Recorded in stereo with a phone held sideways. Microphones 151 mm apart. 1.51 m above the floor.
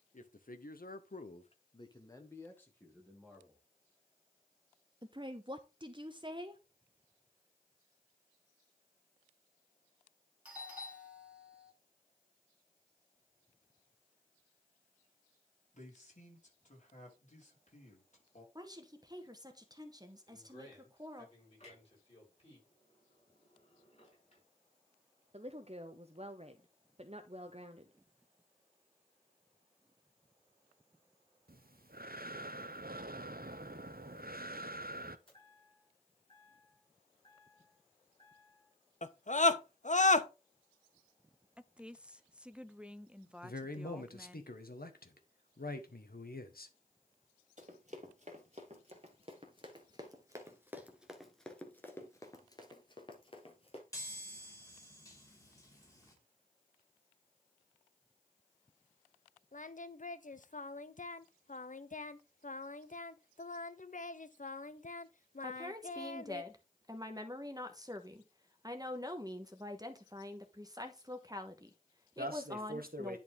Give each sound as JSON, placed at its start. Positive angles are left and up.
{"t": 0.1, "sound": "a man speaking", "side_deg": 55, "distance_m": 1.1}
{"t": 5.0, "sound": "a woman speaking", "side_deg": -30, "distance_m": 0.6}
{"t": 10.4, "sound": "a doorbell", "side_deg": -10, "distance_m": 2.0}
{"t": 15.7, "sound": "a man speaking", "side_deg": 50, "distance_m": 4.5}
{"t": 18.6, "sound": "a woman speaking", "side_deg": -25, "distance_m": 1.1}
{"t": 20.3, "sound": "a man speaking", "side_deg": 40, "distance_m": 7.5}
{"t": 21.6, "sound": "a clunk", "side_deg": 45, "distance_m": 5.0}
{"t": 25.3, "sound": "a woman speaking", "side_deg": -45, "distance_m": 0.6}
{"t": 31.5, "sound": "breathing", "side_deg": -80, "distance_m": 0.5}
{"t": 35.3, "sound": "a chime", "side_deg": 35, "distance_m": 5.0}
{"t": 39.0, "sound": "a scream", "side_deg": 55, "distance_m": 0.9}
{"t": 41.6, "sound": "a woman speaking", "side_deg": -5, "distance_m": 0.6}
{"t": 43.4, "sound": "a man speaking", "side_deg": 80, "distance_m": 1.3}
{"t": 47.6, "sound": "running footsteps", "side_deg": -50, "distance_m": 2.5}
{"t": 53.9, "sound": "a chime", "side_deg": 20, "distance_m": 2.5}
{"t": 59.5, "sound": "singing", "side_deg": 55, "distance_m": 0.6}
{"t": 65.4, "sound": "a woman speaking", "side_deg": -25, "distance_m": 1.1}
{"t": 72.2, "sound": "a man speaking", "side_deg": -75, "distance_m": 1.4}